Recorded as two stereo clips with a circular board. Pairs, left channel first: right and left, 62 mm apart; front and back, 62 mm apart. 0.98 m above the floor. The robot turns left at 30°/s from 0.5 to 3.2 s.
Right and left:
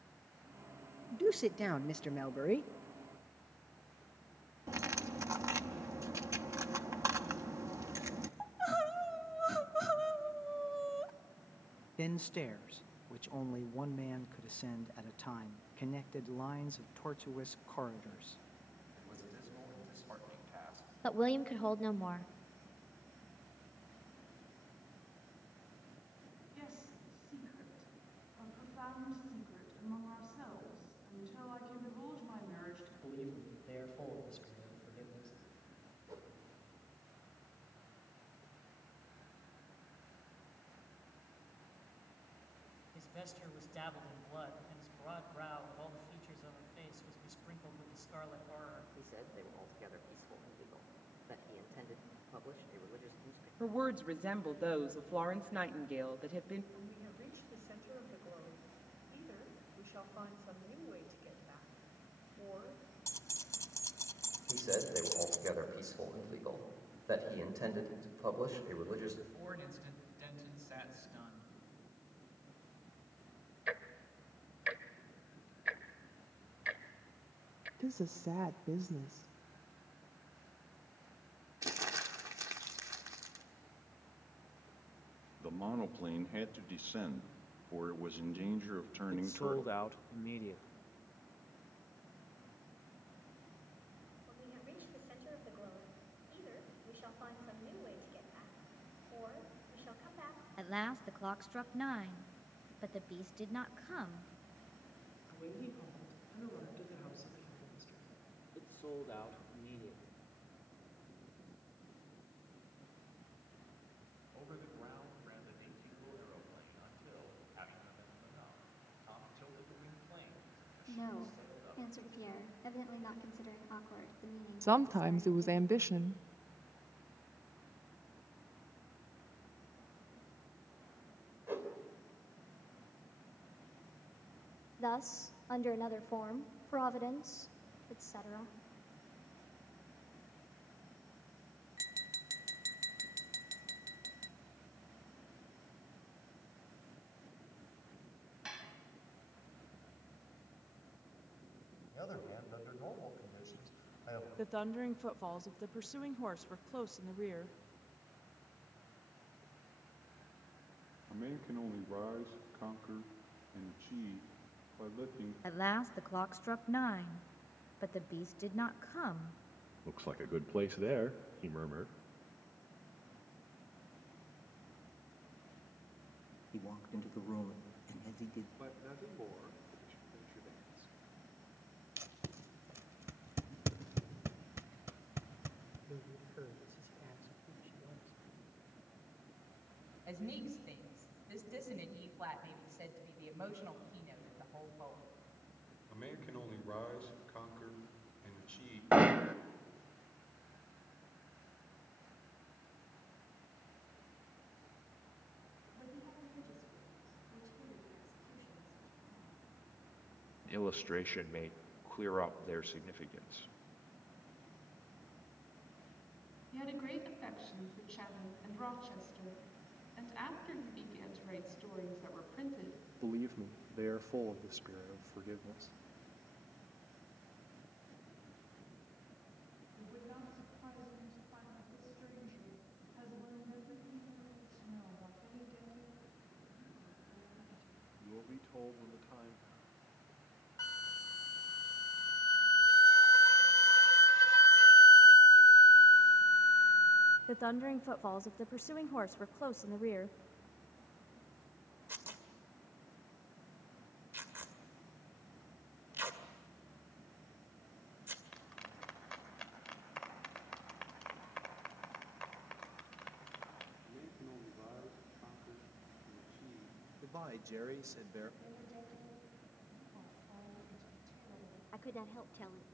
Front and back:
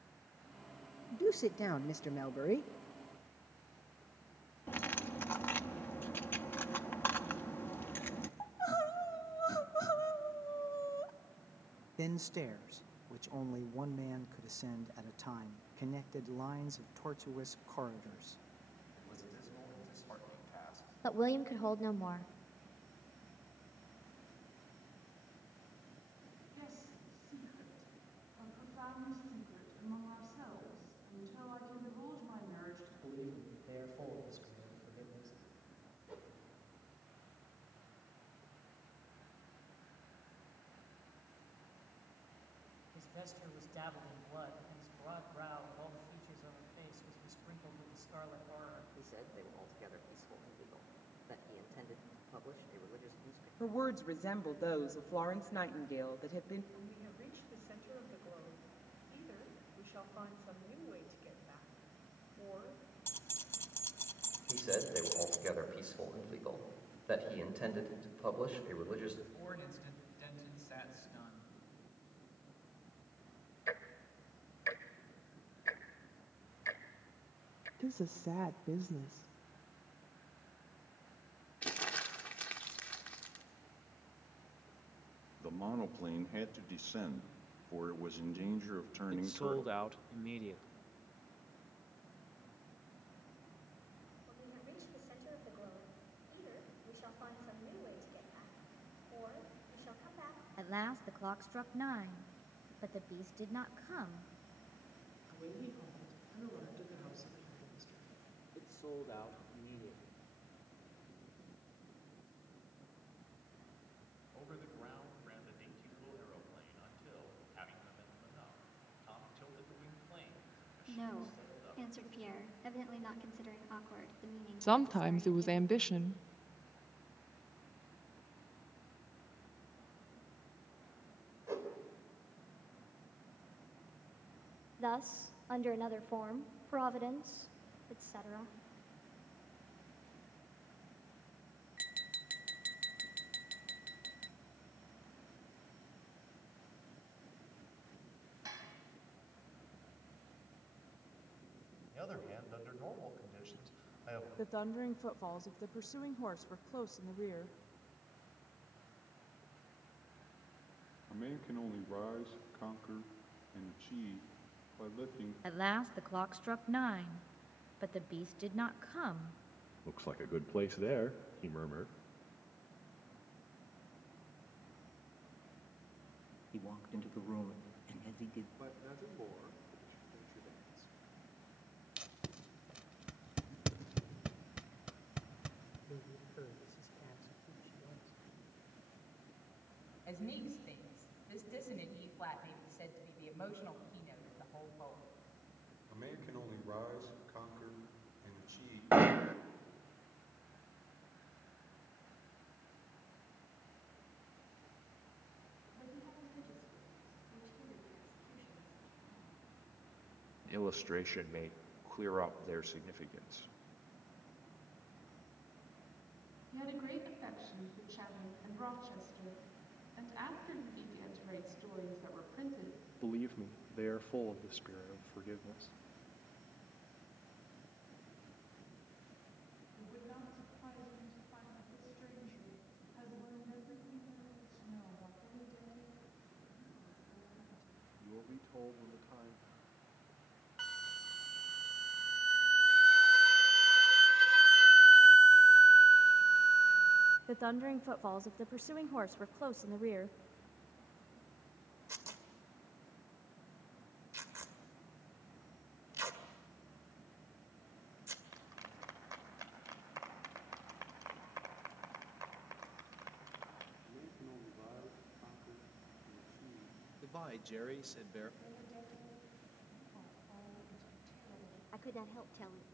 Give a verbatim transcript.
Do sit down, Mister Melbury. Thin stairs, which only one man could ascend at a time, connected lines of tortuous corridors. It was a dismal and disheartening task. But William could hold no more. Yes, secret. A profound secret among ourselves, until I can divulge my marriage to believe they are full of this way of forgiveness. His vesture was dabbled in blood, and his broad brow, with all the features of a face, was besprinkled with the scarlet horror. He said they were altogether peaceful and legal, that he intended to publish a religious newspaper. Her words resembled those of Florence Nightingale that had been... When we have reached the center of the globe, either we shall find some new way to get back, or... He said they were altogether peaceful and legal, that he intended to publish a religious... For an instant, Denton sat stunned. It is a sad business. The monoplane had to descend, for it was in danger of turning... It sold out immediately. When we have reached the center of the globe, either we shall find some new way to get back, or we shall come back... At last the clock struck nine, but the beast did not come. Away he hauled and arrived at the house of Kilminster. It sold out immediately. Over the ground ran the dainty little aeroplane until, having momentum enough, Tom tilted the winged plane. No, answered Pierre, evidently not considering awkward the meaning. Sometimes it was ambition. Thus, under another form, Providence, et cetera. On the other hand, under normal conditions, I have... The thundering footfalls of the pursuing horse were close in the rear. A man can only rise, conquer, and achieve by lifting... At last the clock struck nine, but the beast did not come. Looks like a good place there, he murmured. He walked into the room, and as he did... But nothing more that we should venture to ask. Mildred heard Missus Cass who she was. As Meigs thinks, this dissonant E-flat may be said to be the emotional keynote of the whole poem. A man can only rise, conquer, and achieve. But he had religious feelings, which hindered the execution of such a poem. Illustration may clear up their significance. He had a great affection for Chatham and Rochester, and after he began to write stories that were printed... Believe me, they are full of the spirit of forgiveness. It would not surprise me to find that this stranger has learned everything there is to know about any day or epoch or legend. You will be told when the time comes. The thundering footfalls of the pursuing horse were close in the rear. Man can only rise, conquer, and achieve. Goodbye, Jerry, said Bear. In a decade, you are all going to be terrible. I could not help telling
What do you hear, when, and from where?
1.1 s a man speaking: 15° left, 0.5 m; by 2.7 s 35° right, 0.5 m
4.7 s cutlery clinking: 55° left, 0.9 m
8.4 s crying: straight ahead, 1.2 m
12.0 s a man speaking: 155° right, 0.6 m
18.9 s a man speaking: 45° left, 6 m
21.0 s a woman speaking: 20° right, 1.0 m
26.5 s a woman speaking: 165° left, 8.5 m
33.0 s a man speaking: 165° right, 5.5 m
36.1 s a whoosh: 115° left, 4 m
42.9 s a man speaking: 175° right, 4.5 m
49.0 s a man speaking: 140° left, 2.5 m
53.6 s a woman speaking: 20° left, 1.2 m
56.7 s a woman speaking: 130° left, 4 m
63.1 s keys jangling: 50° right, 0.6 m
64.5 s a man speaking: 110° left, 5 m
69.3 s a man speaking: 50° left, 5.5 m
73.7 s ticking: 25° left, 1.2 m
77.8 s a woman speaking: 125° left, 0.6 m
81.6 s crumpling: 65° left, 2.5 m
85.4 s a man speaking: 145° left, 1.2 m
89.1 s a man speaking: 105° right, 0.6 m
94.3 s a woman speaking: 150° left, 5.5 m
100.6 s a woman speaking: 170° left, 1.0 m
105.3 s a woman speaking: 150° right, 8.5 m
108.5 s a man speaking: 30° right, 2 m
114.3 s a man speaking: 105° left, 6 m
120.9 s a woman speaking: 90° right, 2.5 m
124.6 s a woman speaking: 75° left, 0.5 m
131.5 s a whoosh: 145° left, 3.5 m
134.8 s a woman speaking: 120° right, 1.3 m
141.8 s tapping: 115° left, 0.6 m
148.4 s dishes clattering: 170° left, 4 m
151.9 s a man speaking: 105° right, 5 m
154.4 s a woman speaking: 5° left, 0.8 m
161.1 s a man speaking: 75° left, 1.6 m
165.4 s a woman speaking: 110° right, 0.9 m
169.8 s a man speaking: 40° left, 0.8 m
176.5 s a man speaking: 60° right, 1.7 m
178.6 s a man speaking: 155° left, 2.5 m
182.0 s tape being pulled: 115° left, 1.0 m
185.9 s a man speaking: 40° left, 3 m
190.1 s a woman speaking: 50° left, 5.5 m
195.9 s a man speaking: 160° right, 4.5 m
198.9 s hammering: 145° left, 0.9 m
205.8 s a woman speaking: 120° left, 9 m
210.4 s a man speaking: 145° right, 1.1 m
216.5 s a woman speaking: 165° right, 6.5 m
223.0 s a man speaking: 65° left, 1.2 m
229.8 s a woman speaking: 90° left, 6 m
235.2 s a woman speaking: 25° left, 5 m
238.0 s a man speaking: 175° left, 1.5 m
240.6 s a flute: 85° right, 1.0 m
247.3 s a woman speaking: 135° right, 0.7 m
251.9 s tearing paper: 140° left, 2 m
258.3 s a clap: 165° right, 4 m
263.8 s a man speaking: 155° left, 3 m
267.0 s a man speaking: 95° left, 1.3 m
268.4 s a woman speaking: 85° left, 8 m
271.7 s a woman speaking: 40° right, 1.2 m